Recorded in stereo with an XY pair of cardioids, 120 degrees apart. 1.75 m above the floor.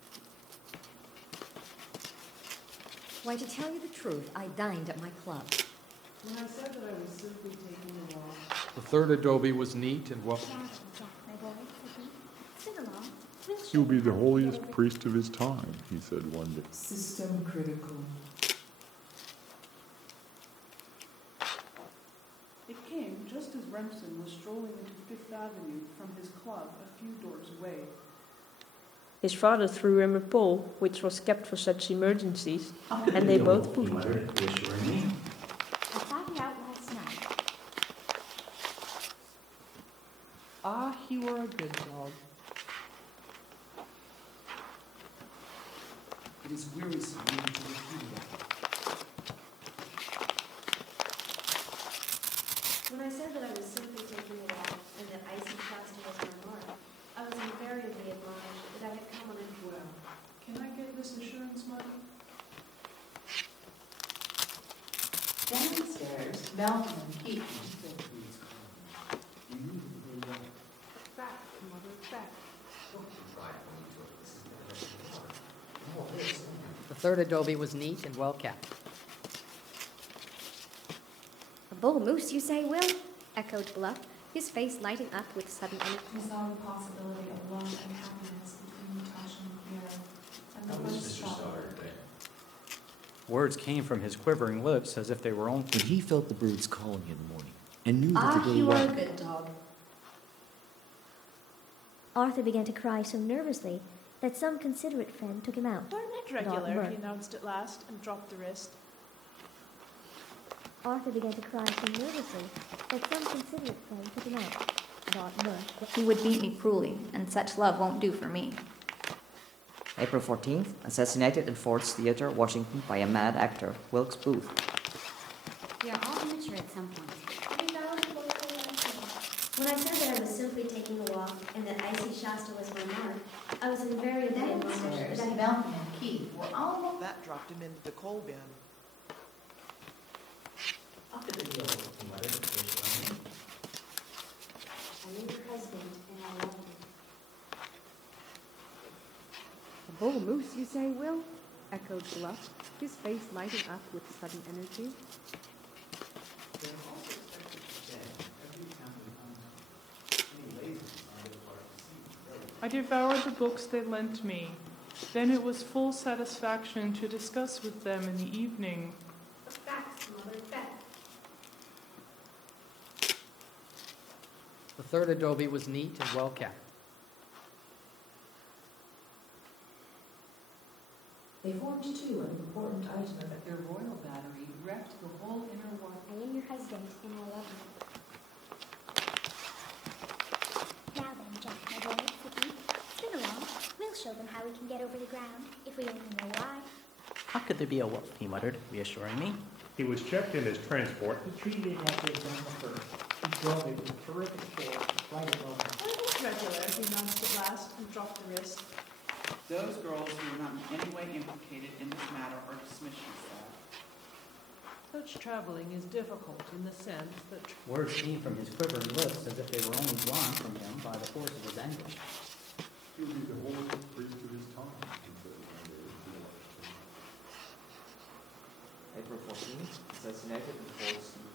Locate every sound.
3.2 s a woman speaking: straight ahead, 1.4 m
6.2 s a woman speaking: 55° left, 2.5 m
8.8 s a man speaking: 45° right, 0.9 m
10.5 s a woman speaking: 50° left, 2 m
13.7 s a man speaking: 55° right, 0.5 m
16.7 s a woman speaking: 20° left, 3.5 m
22.7 s a woman speaking: straight ahead, 3 m
29.2 s a woman speaking: 35° left, 0.7 m
32.9 s a man speaking: 55° right, 5 m
35.9 s a woman speaking: 25° left, 1.6 m
40.6 s a woman speaking: 5° right, 1.1 m
46.4 s a man speaking: 15° left, 2.5 m
52.9 s a woman speaking: 45° right, 3.5 m
59.6 s a woman speaking: 50° right, 4 m
65.5 s a woman speaking: 65° left, 6.5 m
67.5 s a man speaking: 45° left, 4 m
71.0 s a woman speaking: 35° left, 1.4 m
72.9 s a man speaking: 70° left, 6.5 m
76.9 s a man speaking: 30° left, 0.6 m
81.7 s a woman speaking: 55° right, 0.9 m
86.1 s a woman speaking: 40° left, 4.5 m
90.7 s a man speaking: 70° left, 6 m
93.3 s a man speaking: 45° left, 0.7 m
95.7 s a man speaking: 70° right, 0.5 m
98.2 s a woman speaking: 40° right, 4 m
102.2 s a woman speaking: 50° left, 0.6 m
105.9 s a woman speaking: 10° left, 1.1 m
110.8 s a woman speaking: 65° right, 0.6 m
116.0 s a woman speaking: straight ahead, 1.1 m
120.0 s a man speaking: 45° right, 0.6 m
125.8 s a woman speaking: 40° right, 1.5 m
127.5 s a woman speaking: 65° right, 5 m
129.6 s a woman speaking: 65° left, 4 m
134.3 s a woman speaking: 60° left, 5 m
137.0 s a man speaking: 30° right, 1.2 m
141.1 s a man speaking: 65° left, 6.5 m
145.0 s a woman speaking: 55° left, 5.5 m
149.9 s a woman speaking: 15° right, 0.6 m
156.6 s a man speaking: 70° left, 6 m
162.6 s a woman speaking: 5° right, 1.1 m
169.5 s a woman speaking: 60° left, 6.5 m
174.8 s a man speaking: 60° left, 0.8 m
181.4 s a woman speaking: 70° left, 6 m
183.4 s a woman speaking: 60° right, 3.5 m
186.1 s a woman speaking: 35° left, 1.4 m
190.9 s a woman speaking: 5° right, 1.6 m
197.3 s a man speaking: 25° left, 0.8 m
199.8 s a man speaking: 30° left, 1.2 m
201.2 s a man speaking: 35° right, 2.5 m
205.8 s a woman speaking: 65° left, 3 m
209.5 s a woman speaking: 15° right, 3.5 m
214.9 s a woman speaking: 50° left, 1.6 m
217.7 s a man speaking: 50° left, 1.6 m
223.0 s a man speaking: 70° right, 3.5 m
228.9 s a man speaking: 20° right, 1.9 m